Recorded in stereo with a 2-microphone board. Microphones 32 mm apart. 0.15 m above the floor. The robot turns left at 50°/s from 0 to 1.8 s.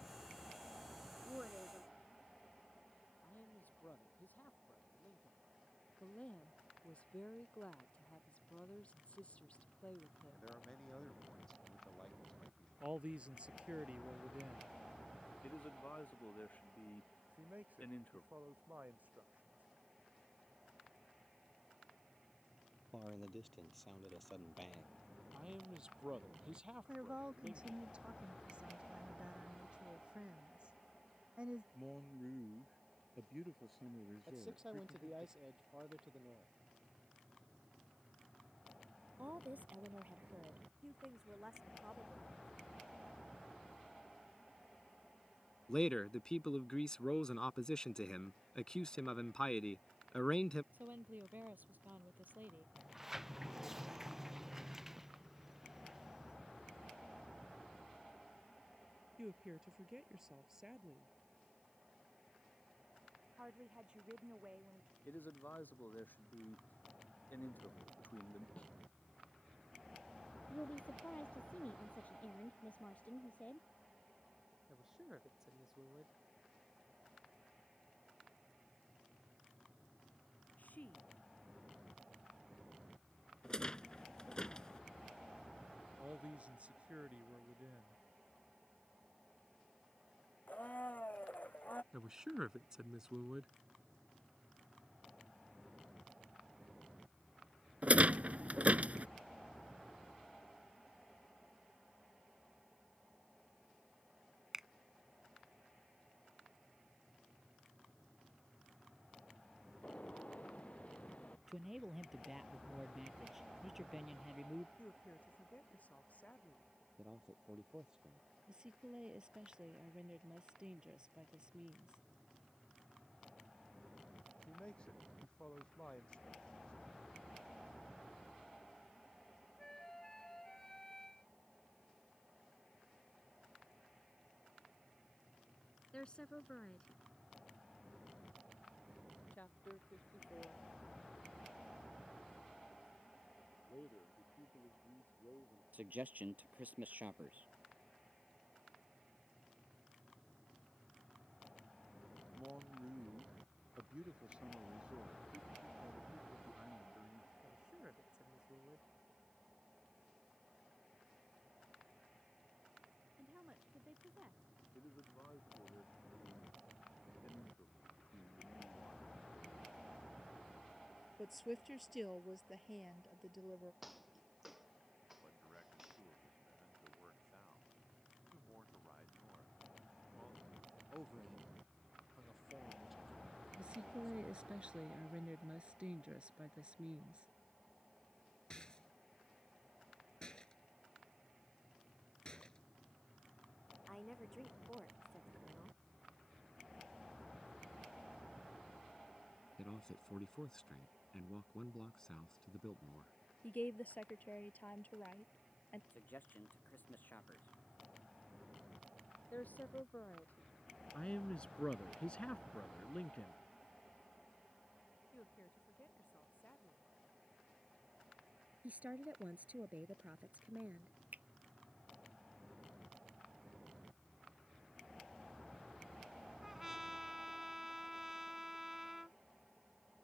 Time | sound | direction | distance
1.2 | a woman speaking | 30° right (ahead or behind) | ?
3.2 | a man speaking | 70° left (ahead or behind) | ?
6.0 | a woman speaking | 40° left (ahead or behind) | ?
10.3 | a man speaking | 15° left (ahead or behind) | ?
12.8 | a man speaking | 40° right (ahead or behind) | ?
15.4 | a man speaking | 55° left (ahead or behind) | ?
17.3 | a man speaking | 60° right (ahead or behind) | ?
22.9 | a man speaking | centre (ahead or behind) | ?
25.3 | a man speaking | 30° right (ahead or behind) | ?
26.9 | a woman speaking | 40° right (ahead or behind) | ?
31.7 | a man speaking | 5° left (ahead or behind) | ?
34.3 | a man speaking | 15° right (ahead or behind) | ?
39.2 | a woman speaking | 60° right (ahead or behind) | ?
40.8 | a woman speaking | 15° right (ahead or behind) | ?
45.7 | a man speaking | 25° left (ahead or behind) | ?
50.7 | a woman speaking | 70° right (ahead or behind) | ?
52.8 | a sliding door | 15° right (ahead or behind) | ?
59.2 | a woman speaking | 20° right (ahead or behind) | ?
63.4 | a woman speaking | 30° right (ahead or behind) | ?
65.0 | a man speaking | 80° left | ?
68.6 | a snare drum | 45° left (ahead or behind) | ?
70.5 | a woman speaking | 50° left (ahead or behind) | ?
74.7 | a man speaking | 15° right (ahead or behind) | ?
80.6 | a woman speaking | 60° left (ahead or behind) | ?
83.4 | a rattle | 25° left (ahead or behind) | ?
86.0 | a man speaking | 50° right (ahead or behind) | ?
90.5 | a blender | 55° left (ahead or behind) | ?
91.9 | a man speaking | 20° right (ahead or behind) | ?
97.8 | a rattle | 50° right (ahead or behind) | ?
104.5 | a finger snap | 15° right (ahead or behind) | ?
109.8 | a gunshot | 45° left (ahead or behind) | ?
111.5 | a man speaking | 10° right (ahead or behind) | ?
114.8 | a woman speaking | 55° left (ahead or behind) | ?
117.0 | a man speaking | 30° right (ahead or behind) | ?
118.5 | a woman speaking | 30° right (ahead or behind) | ?
124.4 | a man speaking | 35° left (ahead or behind) | ?
129.6 | a flute | 20° left (ahead or behind) | ?
135.9 | a woman speaking | 35° left (ahead or behind) | ?
139.3 | a woman speaking | 55° left (ahead or behind) | ?
143.7 | a man speaking | 65° left (ahead or behind) | ?
145.7 | a man speaking | 60° right (ahead or behind) | ?
152.3 | a man speaking | 35° right (ahead or behind) | ?
157.4 | a man speaking | 25° right (ahead or behind) | ?
163.2 | a woman speaking | 40° right (ahead or behind) | ?
164.7 | a man speaking | 85° left | ?
171.2 | a woman speaking | centre (ahead or behind) | ?
173.8 | footsteps | 5° right (ahead or behind) | ?
175.2 | a man speaking | 15° left (ahead or behind) | ?
180.9 | a man speaking | 5° right (ahead or behind) | ?
183.6 | a woman speaking | 35° right (ahead or behind) | ?
188.5 | a rattle | 25° left (ahead or behind) | ?
193.9 | a woman speaking | 10° left (ahead or behind) | ?
199.6 | a man speaking | 20° left (ahead or behind) | ?
203.4 | a woman speaking | 60° left (ahead or behind) | ?
205.9 | a man speaking | 85° left | ?
209.3 | a woman speaking | 65° left (ahead or behind) | ?
210.9 | a man speaking | 40° left (ahead or behind) | ?
215.1 | a woman speaking | 75° left (ahead or behind) | ?
218.6 | a woman speaking | 50° right (ahead or behind) | ?
221.1 | a finger snap | 65° right (ahead or behind) | ?
226.4 | a trumpet | 10° right (ahead or behind) | ?